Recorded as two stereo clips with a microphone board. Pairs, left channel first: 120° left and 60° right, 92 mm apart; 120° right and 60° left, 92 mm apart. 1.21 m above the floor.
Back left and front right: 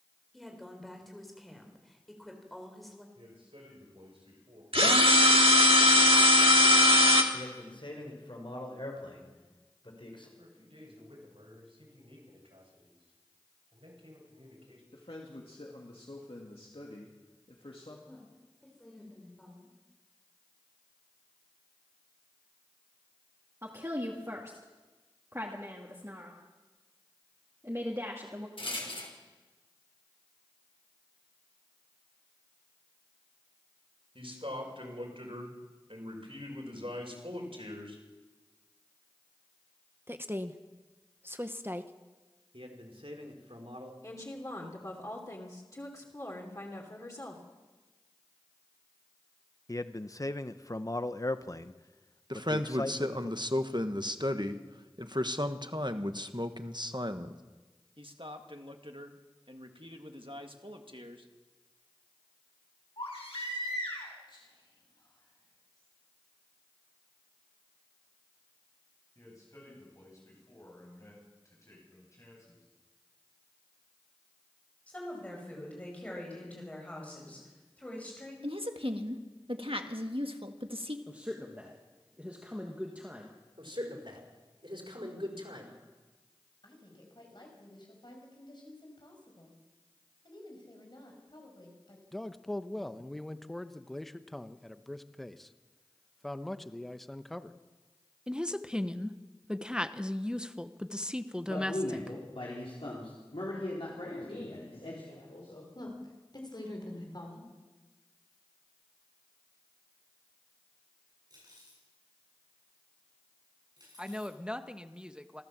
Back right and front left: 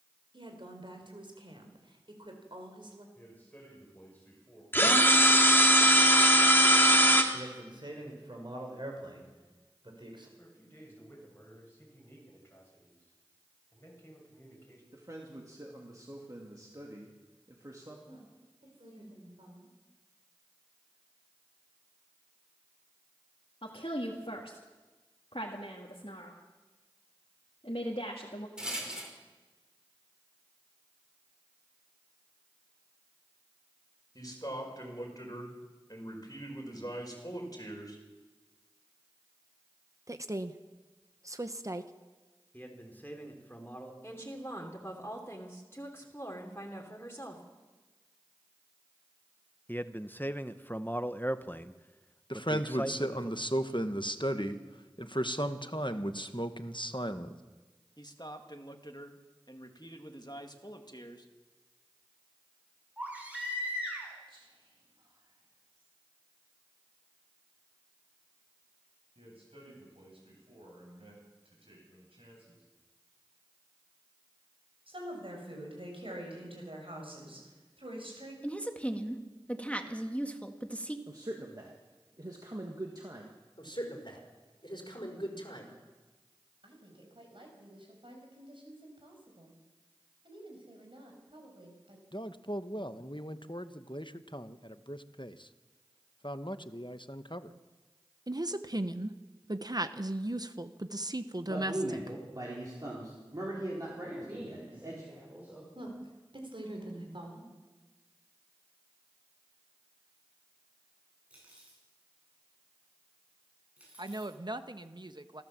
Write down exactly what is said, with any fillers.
He had gone back to his camp, equipped all his le- He had studied the flights before. He had been sailing for a model airplane, but the ex- For a few days, the Wickham murderers seemed unique in atrocities. And then came a communication. The friends would sit on the sofa in the study, and for some... Well, it's later than you thought. I'll kill you first, cried the man with a snarl, and made a dash at the woman. He stopped and looked at her and repeated with his eyes full of tears. Sixteen. Swiss steak. He had been saving for a model. And she longed above all things to explore and find out for herself. He had been saving it for a model airplane. The friends would sit on the sofa in the study and for some time would smoke in silence. He stopped and looked at her and repeated with his eyes full of tears. He had studied the place before and meant to take no chances. Some of their food they carried into their houses through a string. In his opinion, the cat is a useful but deceitful. I'm certain of that. It has come in good time. I'm certain of that. It has come in good time. I think it quite likely we shall find the conditions impossible. And even if they were not, probably by... Dogs pulled well, and we went towards the glacier tongue at a brisk pace. Found much of the ice uncovered. In his opinion, the cat is a useful but deceitful domestic. Biting his thumbs, murmured he had not breakfasted yet. His edge apples. Look, it's later than I thought. I know of nothing in music like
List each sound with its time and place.
0.3 s a woman speaking: 30° left, 4 m
3.1 s a man speaking: 50° right, 4.5 m
4.7 s a drill: 55° right, 2.0 m
7.3 s a man speaking: 90° left, 4.5 m
10.4 s a man speaking: 55° right, 7.5 m
14.9 s a man speaking: 110° left, 2.5 m
18.1 s a woman speaking: 40° left, 5.5 m
23.6 s a woman speaking: 120° right, 1.9 m
28.6 s a rattle: 140° left, 4 m
34.1 s a man speaking: 70° right, 5.5 m
40.1 s a woman speaking: 5° left, 0.9 m
42.5 s a man speaking: 50° right, 3.5 m
44.0 s a woman speaking: 175° left, 3 m
49.7 s a man speaking: 170° left, 0.9 m
52.3 s a man speaking: 95° right, 1.2 m
58.0 s a man speaking: 80° right, 1.9 m
63.0 s a baby crying: 135° left, 6 m
64.3 s whispering: 90° left, 2.5 m
69.2 s a man speaking: 65° left, 9.5 m
74.9 s a woman speaking: 45° left, 6.5 m
78.4 s a woman speaking: 45° right, 1.8 m
81.1 s a man speaking: 15° left, 1.8 m
83.6 s a man speaking: 85° right, 4.5 m
86.6 s a woman speaking: 85° left, 5.5 m
92.1 s a man speaking: 150° right, 0.8 m
98.3 s a woman speaking: 20° left, 1.0 m
101.5 s a man speaking: 110° left, 4 m
104.0 s a woman speaking: 130° left, 5.5 m
105.8 s a woman speaking: 80° left, 4.5 m
111.3 s cutlery clinking: 15° right, 8 m
114.0 s a woman speaking: 20° left, 1.0 m